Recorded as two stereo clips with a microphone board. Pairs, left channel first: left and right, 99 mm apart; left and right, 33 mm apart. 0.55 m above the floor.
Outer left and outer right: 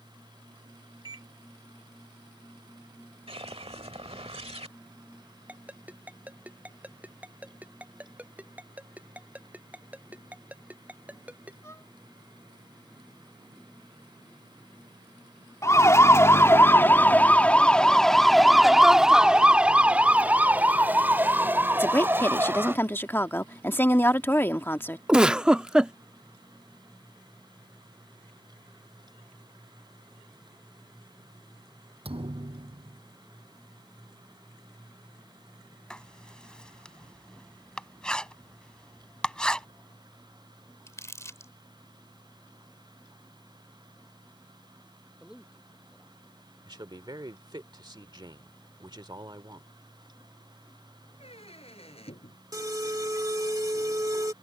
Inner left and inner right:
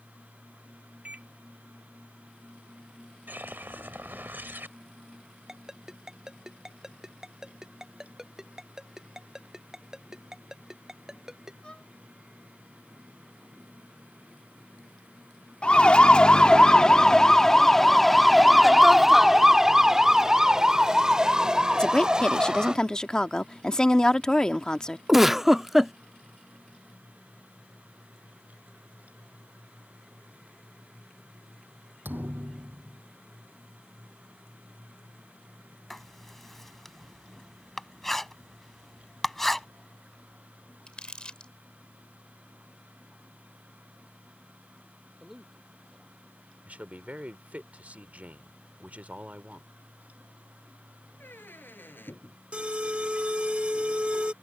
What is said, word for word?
It's a great pity she doesn't come to Chicago and sing in the auditorium concert. I shall be very fit to see Jane, which is all I want.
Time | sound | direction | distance
1.1 | a microwave | 40° right (ahead or behind) | ?
3.3 | a whoosh | 75° right (ahead or behind) | ?
5.5 | a ringtone | 15° right (ahead or behind) | ?
11.6 | a violin | 25° left (ahead or behind) | ?
15.6 | a siren | 30° left (ahead or behind) | ?
21.8 | a woman speaking | 20° left (ahead or behind) | ?
25.1 | a giggle | 10° right (ahead or behind) | ?
32.0 | a thud | 75° right (ahead or behind) | ?
35.9 | writing | 10° left (ahead or behind) | ?
40.9 | crumpling | 30° left (ahead or behind) | ?
45.2 | a man speaking | 5° right (ahead or behind) | ?
46.6 | a man speaking | 45° right (ahead or behind) | ?
51.2 | a squeak | 75° left (ahead or behind) | ?
52.5 | an alarm | 35° right (ahead or behind) | ?